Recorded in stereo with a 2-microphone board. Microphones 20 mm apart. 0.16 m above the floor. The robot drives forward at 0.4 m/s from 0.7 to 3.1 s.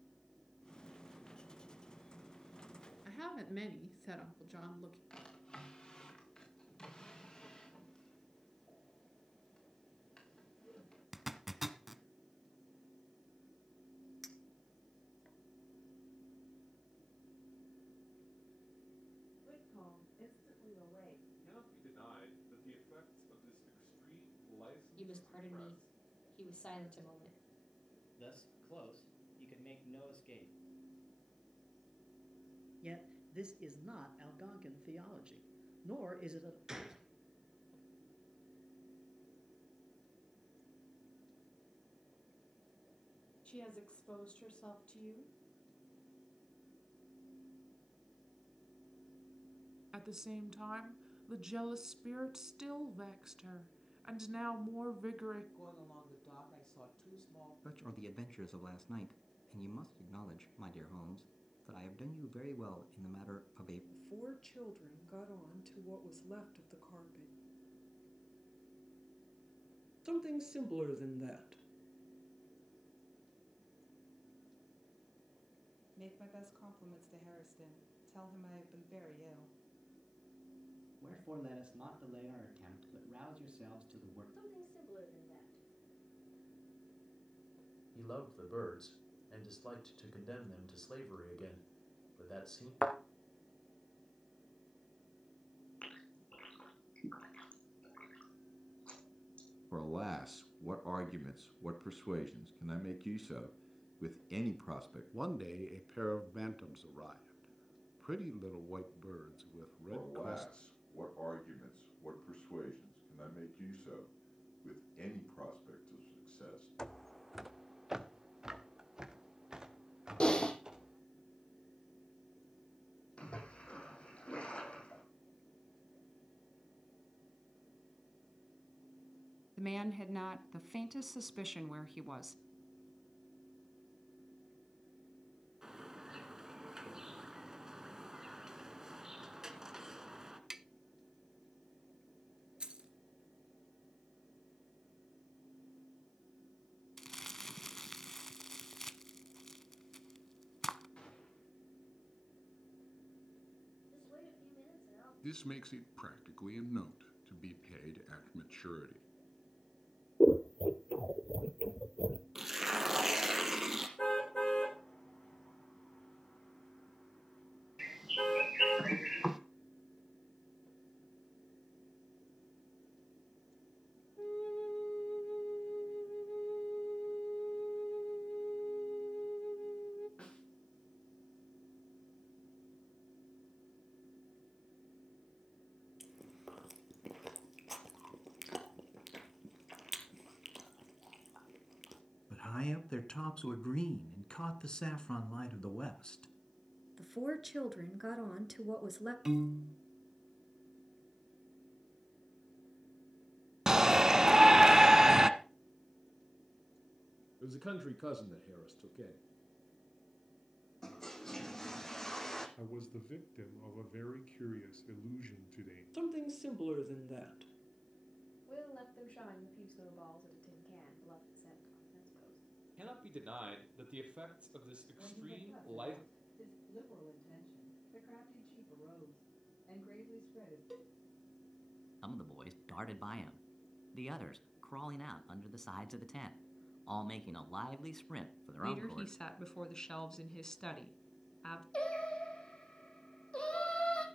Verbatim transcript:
I haven't many, said Uncle John, looking. Whitcomb, instantly awake. It cannot be denied that the effects of this extreme license. You must pardon me. He was silent a moment. Thus close, you could make no escape. Yet, this is not Algonquin theology, nor is it a... She has exposed herself to you? At the same time, the jealous spirit still vexed her, and now more vigorous. Going along the dock, I saw two small... Such are the adventures of last night, and you must acknowledge, my dear Holmes, that I have done you very well in the matter of a... Four children got on to what was left of the carpet. Something simpler than that. Make my best compliments to Harriston. Tell him I have been very ill. Wherefore let us not delay our attempt, but rouse yourselves to the work. Something simpler than that. He loved the birds, and disliked to condemn them to slavery again, but that seemed... For alas, what arguments, what persuasions can I make use of with any prospect? One day a pair of bantams arrived, pretty little white birds with red crests. What arguments, what persuasions can I make use of with any prospect of success? The man had not the faintest suspicion where he was. This makes it practically a note to be paid at maturity. High up their tops were green and caught the saffron light of the west. The four children got on to what was left. It was a country cousin that Harris took in. I was the victim of a very curious illusion today. Something simpler than that. Will left them shying a few snowballs at a tin can, bluffed at seven. Cannot be denied that the effects of this extreme life... His liberal intention, the crafty chief arose and gravely spread it. Some of the boys darted by him, the others crawling out under the sides of the tent, all making a lively sprint for their Later, own course. Later he sat before the shelves in his study. Ab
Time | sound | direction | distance
3.0 | a woman speaking | 10° left (ahead or behind) | 2.5 m
5.1 | a drawer | 45° left (ahead or behind) | 5.5 m
11.1 | a zipper | 10° right (ahead or behind) | 1.0 m
14.2 | a clink | 5° left (ahead or behind) | 1.7 m
19.4 | a woman speaking | 75° left (ahead or behind) | 7 m
21.4 | a man speaking | 80° left | 10 m
25.0 | a woman speaking | 60° left (ahead or behind) | 5.5 m
28.2 | a man speaking | 65° left (ahead or behind) | 3.5 m
32.8 | a man speaking | 55° right (ahead or behind) | 2 m
36.7 | a gunshot | 30° right (ahead or behind) | 2.5 m
43.5 | a woman speaking | 70° left (ahead or behind) | 5.5 m
49.9 | a woman speaking | 25° right (ahead or behind) | 1.5 m
55.5 | a woman speaking | 50° left (ahead or behind) | 5.5 m
57.6 | a man speaking | 25° left (ahead or behind) | 1.7 m
63.9 | a woman speaking | 15° left (ahead or behind) | 2.5 m
70.0 | a woman speaking | 35° right (ahead or behind) | 2.5 m
76.0 | a woman speaking | 20° right (ahead or behind) | 4 m
81.0 | a man speaking | 60° right (ahead or behind) | 5.5 m
84.3 | a woman speaking | 60° left (ahead or behind) | 9 m
88.0 | a man speaking | 30° left (ahead or behind) | 5.5 m
92.8 | a thud | 35° left (ahead or behind) | 3 m
95.8 | a gasp | 75° left (ahead or behind) | 8.5 m
99.7 | a man speaking | centre (ahead or behind) | 1.4 m
105.1 | a man speaking | 10° right (ahead or behind) | 1.5 m
109.9 | a man speaking | 65° left (ahead or behind) | 9.5 m
116.8 | footsteps | 30° left (ahead or behind) | 0.6 m
120.2 | typing on a keyboard | 50° left (ahead or behind) | 2.5 m
123.2 | a splash | 80° left | 6.5 m
129.6 | a woman speaking | 5° right (ahead or behind) | 1.1 m
135.6 | a bird | 30° right (ahead or behind) | 2.0 m
140.5 | tapping | 15° right (ahead or behind) | 0.5 m
142.6 | keys jangling | 50° right (ahead or behind) | 2 m
147.0 | crumpling | 15° left (ahead or behind) | 0.8 m
151.0 | a gunshot | 65° left (ahead or behind) | 9.5 m
153.9 | a woman speaking | 50° left (ahead or behind) | 8.5 m
155.2 | a man speaking | 30° left (ahead or behind) | 1.2 m
160.2 | scissors | 65° left (ahead or behind) | 1.0 m
162.3 | tearing paper | 20° right (ahead or behind) | 3.5 m
164.0 | a car horn | 60° left (ahead or behind) | 8 m
167.8 | a bird | 15° right (ahead or behind) | 1.3 m
174.2 | a flute | 60° left (ahead or behind) | 0.7 m
180.2 | a snare drum | 80° left | 8 m
186.0 | chewing | 5° right (ahead or behind) | 2.5 m
192.3 | a man speaking | 45° left (ahead or behind) | 1.6 m
197.0 | a woman speaking | centre (ahead or behind) | 1.8 m
199.2 | a piano | 25° right (ahead or behind) | 0.6 m
203.7 | a shout | 30° right (ahead or behind) | 1.3 m
207.4 | a man speaking | 10° right (ahead or behind) | 1.4 m
210.8 | a toilet flushing | 20° left (ahead or behind) | 2 m
212.6 | a man speaking | 60° left (ahead or behind) | 2 m
215.9 | a woman speaking | 15° right (ahead or behind) | 3 m
218.5 | a woman speaking | 80° left | 7.5 m
222.8 | a man speaking | 70° right (ahead or behind) | 4 m
225.0 | a woman speaking | 60° left (ahead or behind) | 8 m
230.7 | a cowbell | 5° right (ahead or behind) | 1.1 m
232.0 | a man speaking | 15° left (ahead or behind) | 1.3 m
238.6 | a woman speaking | 30° left (ahead or behind) | 1.9 m
241.7 | singing | 60° left (ahead or behind) | 2 m